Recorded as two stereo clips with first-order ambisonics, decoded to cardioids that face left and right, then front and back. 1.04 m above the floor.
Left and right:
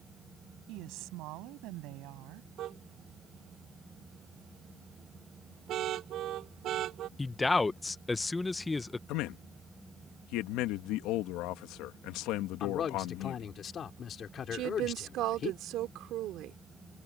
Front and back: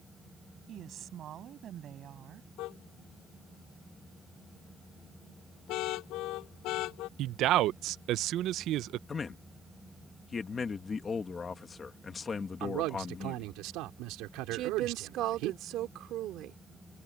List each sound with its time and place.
0.7 s a woman speaking: 125° right
2.6 s a car horn: 40° right
7.2 s a man speaking: 165° left
9.1 s a man speaking: 70° left
12.6 s a man speaking: 150° left
14.5 s a woman speaking: 135° right